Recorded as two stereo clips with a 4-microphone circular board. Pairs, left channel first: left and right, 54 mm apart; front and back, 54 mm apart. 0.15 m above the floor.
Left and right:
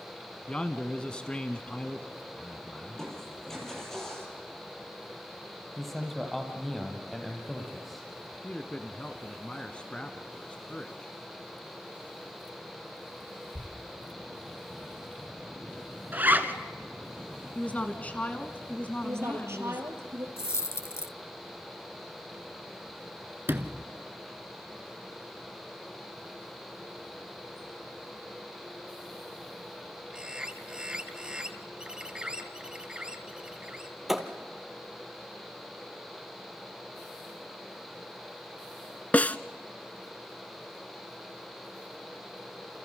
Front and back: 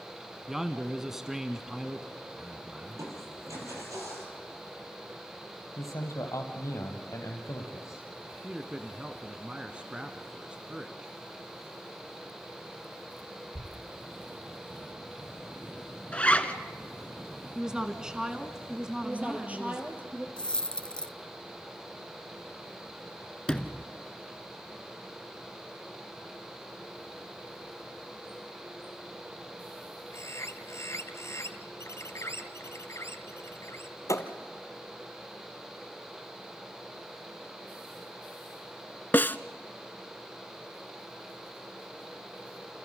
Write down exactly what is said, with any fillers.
Yonder is a strange pilot. He sends her off Neon and Amphilochus. Peter couldn't help but admire Scrapper for his courage. He was not a child. He was not, he was a, not a child. He was...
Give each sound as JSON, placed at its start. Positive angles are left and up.
{"t": 0.5, "sound": "a man speaking", "azimuth_deg": 115, "distance_m": 1.1}
{"t": 2.9, "sound": "crushing", "azimuth_deg": 170, "distance_m": 5.0}
{"t": 5.8, "sound": "a man speaking", "azimuth_deg": 5, "distance_m": 4.0}
{"t": 8.4, "sound": "a man speaking", "azimuth_deg": 135, "distance_m": 1.1}
{"t": 13.6, "sound": "a thud", "azimuth_deg": 15, "distance_m": 2.0}
{"t": 16.1, "sound": "a zipper", "azimuth_deg": -55, "distance_m": 1.4}
{"t": 17.6, "sound": "a woman speaking", "azimuth_deg": 115, "distance_m": 1.6}
{"t": 19.0, "sound": "a woman speaking", "azimuth_deg": -120, "distance_m": 3.5}
{"t": 20.4, "sound": "a dropped coin", "azimuth_deg": 70, "distance_m": 0.6}
{"t": 23.5, "sound": "a sliding door", "azimuth_deg": -65, "distance_m": 1.2}
{"t": 30.1, "sound": "a bird", "azimuth_deg": -15, "distance_m": 1.9}
{"t": 34.1, "sound": "a thud", "azimuth_deg": -5, "distance_m": 1.6}
{"t": 39.1, "sound": "a snare drum", "azimuth_deg": 40, "distance_m": 0.6}